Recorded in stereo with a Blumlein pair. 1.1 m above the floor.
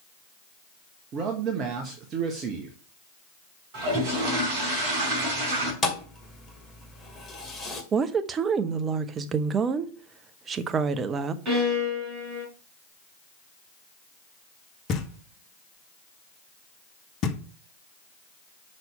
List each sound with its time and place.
1.1 s a man speaking: 30° right, 1.3 m
3.7 s a toilet flushing: 40° right, 4.5 m
5.8 s a thud: 15° left, 1.9 m
7.9 s a woman speaking: 25° right, 0.9 m
11.4 s a violin: 30° right, 5.5 m
14.9 s knocking: 30° left, 1.6 m